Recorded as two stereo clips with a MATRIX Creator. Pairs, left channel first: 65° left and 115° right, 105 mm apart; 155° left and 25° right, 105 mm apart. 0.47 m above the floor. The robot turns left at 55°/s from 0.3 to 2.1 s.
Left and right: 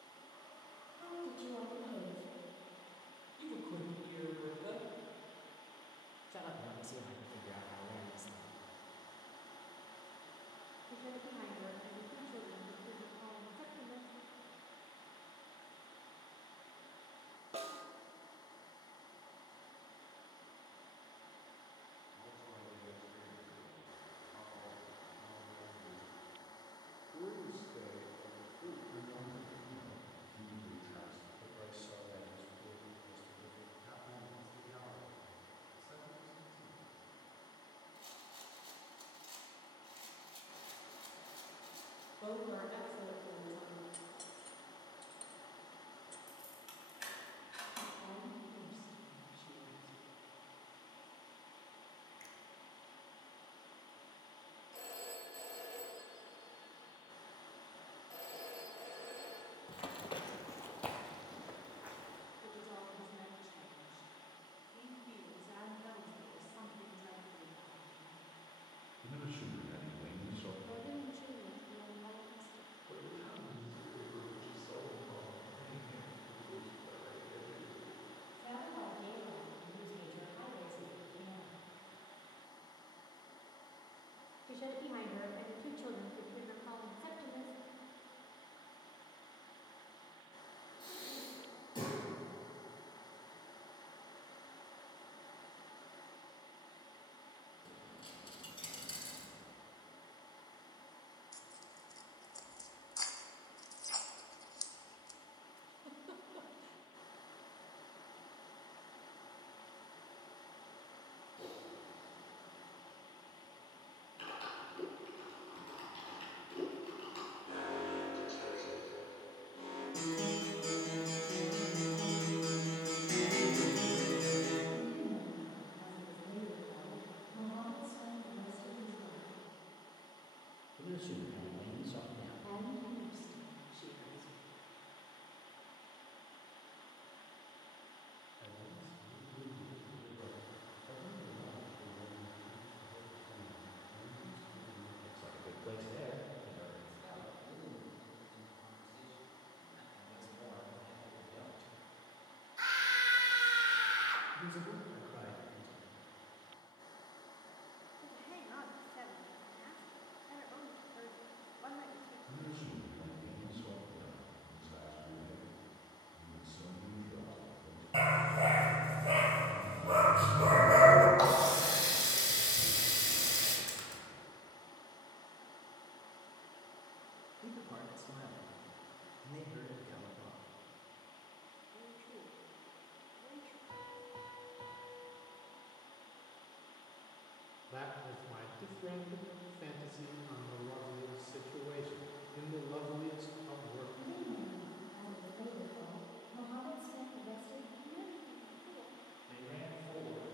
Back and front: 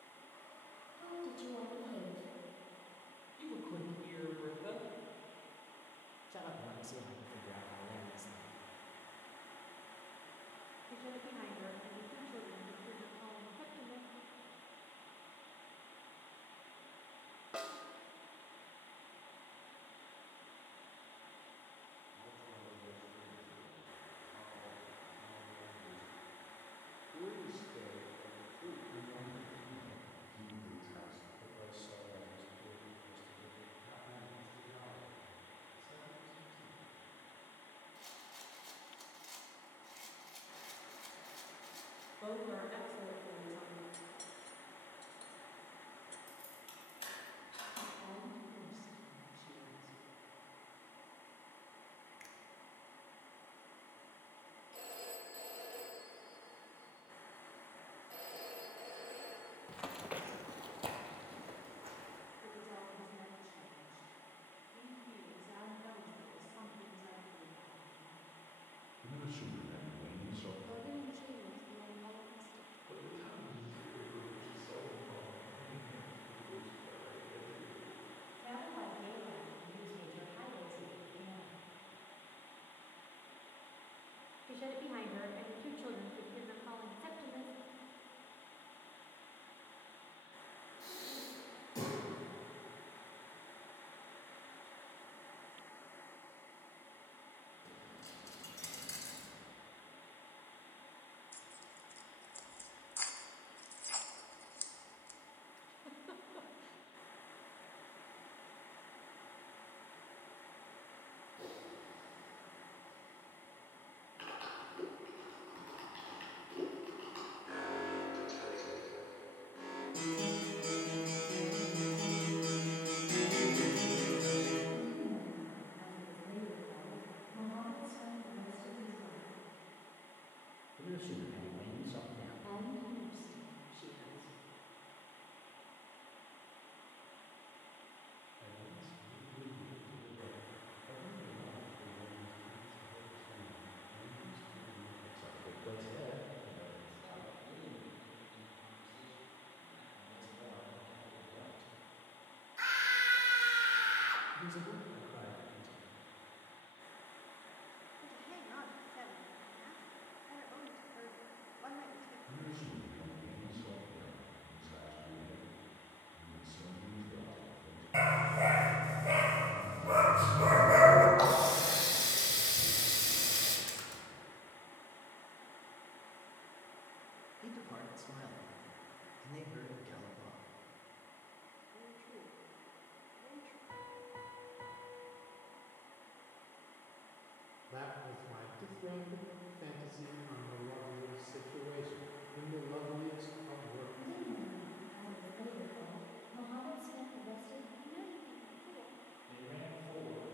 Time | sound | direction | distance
1.0 | a woman speaking | 165° right | 2 m
3.4 | a woman speaking | 130° right | 1.5 m
6.3 | a man speaking | 120° left | 1.1 m
10.9 | a woman speaking | 85° right | 0.8 m
17.5 | a snare drum | 105° right | 0.6 m
22.1 | a man speaking | 10° right | 2.5 m
27.1 | a man speaking | 45° left | 0.9 m
28.9 | a man speaking | 120° left | 2 m
31.4 | a man speaking | 150° left | 1.7 m
33.8 | a man speaking | 165° left | 3.5 m
38.0 | a rattle | 115° right | 1.8 m
42.2 | a woman speaking | 65° left | 2 m
43.9 | cutlery clinking | 160° left | 0.9 m
46.3 | keys jangling | 165° left | 2 m
48.0 | a woman speaking | 30° left | 2 m
52.2 | a finger snap | 65° left | 1.2 m
54.7 | a phone ringing | 10° left | 1.7 m
59.7 | running footsteps | 80° left | 0.9 m
62.4 | a woman speaking | 30° right | 1.1 m
69.0 | a man speaking | 40° right | 1.5 m
70.7 | a woman speaking | 25° left | 0.9 m
72.9 | a man speaking | 35° left | 2.0 m
78.4 | a woman speaking | 45° left | 2.0 m
84.5 | a woman speaking | 40° left | 1.1 m
90.8 | breathing | 105° left | 3.5 m
97.7 | a dropped coin | 95° left | 1.2 m
101.3 | tearing paper | 95° left | 0.6 m
105.6 | a giggle | 120° right | 0.7 m
111.4 | typing on a keyboard | 50° left | 3.5 m
117.5 | an alarm | 70° left | 3.5 m
119.9 | a guitar | 10° left | 3.5 m
124.7 | a woman speaking | 85° left | 3.5 m
130.8 | a man speaking | 95° left | 1.5 m
132.4 | a woman speaking | 95° left | 1.2 m
138.4 | a man speaking | 10° left | 2 m
145.0 | a man speaking | 150° left | 1.2 m
146.9 | a man speaking | 45° right | 3 m
149.9 | a man speaking | 25° right | 2.5 m
152.6 | a scream | 75° right | 1.7 m
154.3 | a man speaking | 170° right | 1.5 m
158.0 | a woman speaking | 95° left | 0.8 m
162.3 | a man speaking | 70° right | 3.5 m
167.9 | a dog barking | 80° right | 2.5 m
171.2 | a running tap | 115° left | 1.6 m
173.7 | a splash | 110° left | 1.5 m
177.4 | a man speaking | 120° right | 0.9 m
181.7 | a woman speaking | 60° right | 0.7 m
183.7 | a piano | 85° right | 0.6 m
187.7 | a man speaking | 25° right | 0.8 m
194.0 | a woman speaking | 110° left | 2.5 m
197.8 | a woman speaking | 120° right | 0.9 m
199.3 | a man speaking | 45° right | 3 m